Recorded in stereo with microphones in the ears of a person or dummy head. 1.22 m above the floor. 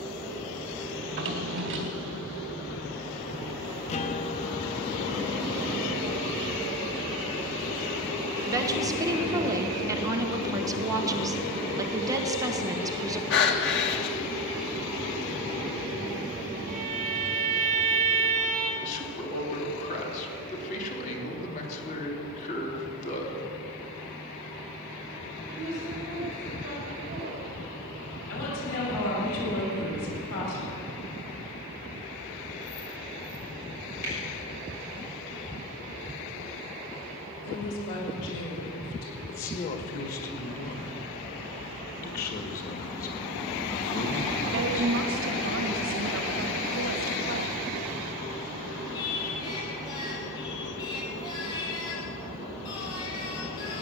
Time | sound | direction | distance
1.0 | a drawer | 70° right (ahead or behind) | 1.9 m
3.9 | a guitar | 30° left (ahead or behind) | 0.6 m
8.4 | a woman speaking | 20° right (ahead or behind) | 1.3 m
13.3 | breathing | 55° left (ahead or behind) | 1.3 m
16.7 | a violin | 45° right (ahead or behind) | 1.7 m
18.8 | a man speaking | 40° left (ahead or behind) | 3.5 m
25.5 | a woman speaking | 40° right (ahead or behind) | 4 m
28.3 | a woman speaking | 85° left | 7 m
34.0 | a finger snap | 15° right (ahead or behind) | 6 m
37.4 | a woman speaking | 80° left | 5.5 m
39.3 | a man speaking | 40° left (ahead or behind) | 1.6 m
44.5 | a woman speaking | 70° right (ahead or behind) | 1.5 m
48.9 | singing | 20° left (ahead or behind) | 5.5 m